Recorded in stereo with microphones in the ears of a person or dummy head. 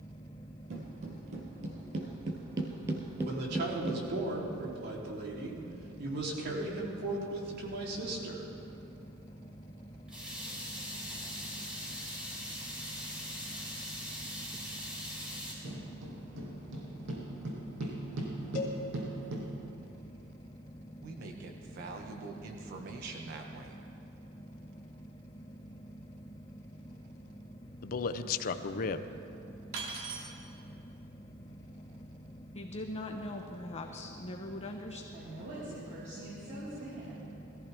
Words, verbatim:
When the child is born, replied the lady, you must carry him forthwith to my sister. We may get valuable information that way. The bullet had struck a rib. He did not know, perhaps, never would understand.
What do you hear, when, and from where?
0.7 s footsteps: 45° right (ahead or behind), 2.5 m; by 4.0 s centre (ahead or behind), 2 m
3.2 s a man speaking: 60° right (ahead or behind), 3 m
10.1 s a running tap: 5° right (ahead or behind), 4 m
15.6 s footsteps: 65° right (ahead or behind), 5.5 m; by 19.5 s 70° right (ahead or behind), 4.5 m
18.6 s a cowbell: 50° left (ahead or behind), 2.5 m
21.0 s a man speaking: 60° right (ahead or behind), 1.5 m
27.8 s a man speaking: 55° left (ahead or behind), 0.7 m
29.7 s cutlery clinking: 60° right (ahead or behind), 2 m
32.5 s a woman speaking: 35° left (ahead or behind), 1.0 m
35.1 s a woman speaking: 50° right (ahead or behind), 4 m